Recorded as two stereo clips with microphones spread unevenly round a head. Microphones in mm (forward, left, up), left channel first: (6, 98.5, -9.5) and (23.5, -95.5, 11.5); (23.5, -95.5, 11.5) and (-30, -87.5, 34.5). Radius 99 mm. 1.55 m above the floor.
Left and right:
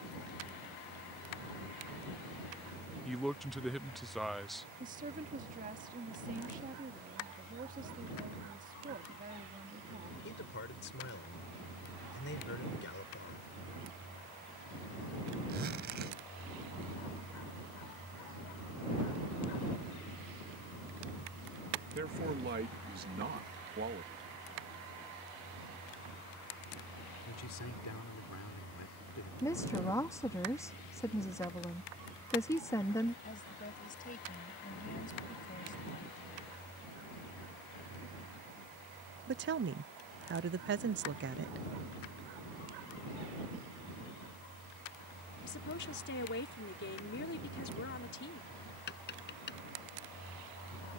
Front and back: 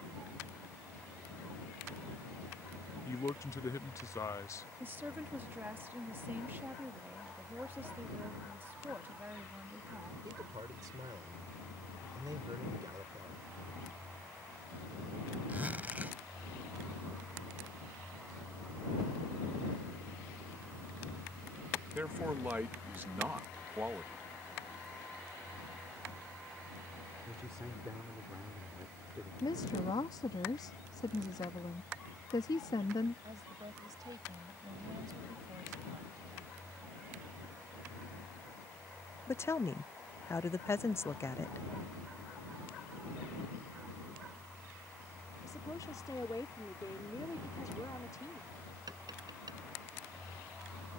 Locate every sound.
3.0 s a man speaking: 10° left
4.8 s a woman speaking: 140° right
10.2 s a man speaking: 135° left
15.5 s a zipper: 130° right
21.9 s a man speaking: 130° right
27.3 s a man speaking: 100° left
29.4 s a woman speaking: 20° left
33.2 s a woman speaking: 150° left
39.3 s a woman speaking: 45° right
45.4 s a woman speaking: 60° left
48.9 s tapping: 140° left